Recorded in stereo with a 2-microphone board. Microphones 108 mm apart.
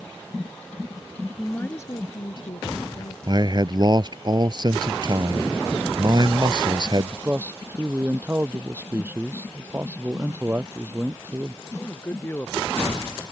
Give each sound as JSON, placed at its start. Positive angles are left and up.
{"t": 1.4, "sound": "a woman speaking", "side_deg": 10}
{"t": 3.3, "sound": "a man speaking", "side_deg": -45}
{"t": 7.2, "sound": "a man speaking", "side_deg": -20}
{"t": 11.7, "sound": "a man speaking", "side_deg": 20}